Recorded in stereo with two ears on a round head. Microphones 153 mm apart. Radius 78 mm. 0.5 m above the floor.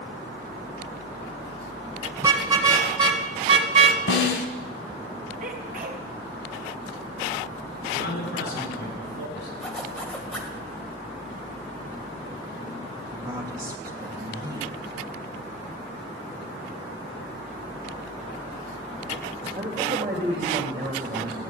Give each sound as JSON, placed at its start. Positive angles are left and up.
{"t": 2.2, "sound": "a car horn", "side_deg": -20, "distance_m": 2.0}
{"t": 4.1, "sound": "a snare drum", "side_deg": 80, "distance_m": 2.0}
{"t": 5.4, "sound": "a sneeze", "side_deg": -50, "distance_m": 2.5}
{"t": 7.9, "sound": "a man speaking", "side_deg": 60, "distance_m": 6.0}
{"t": 9.6, "sound": "a zipper", "side_deg": 5, "distance_m": 2.0}
{"t": 13.1, "sound": "a man speaking", "side_deg": -20, "distance_m": 3.0}
{"t": 19.6, "sound": "a man speaking", "side_deg": -30, "distance_m": 2.5}